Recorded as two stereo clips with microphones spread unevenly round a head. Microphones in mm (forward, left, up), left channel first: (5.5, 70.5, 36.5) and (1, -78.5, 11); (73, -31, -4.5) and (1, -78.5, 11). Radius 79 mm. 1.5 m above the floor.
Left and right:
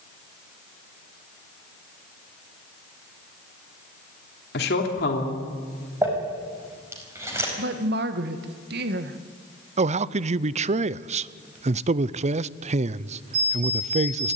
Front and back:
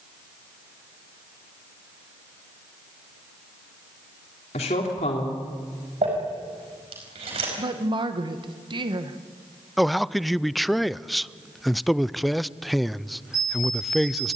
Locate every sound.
4.5 s a woman speaking: 65° left, 3 m
6.0 s crumpling: 170° right, 5 m
7.6 s a woman speaking: 115° right, 1.5 m
9.8 s a man speaking: 50° right, 0.5 m
13.3 s an alarm clock: 120° right, 9.5 m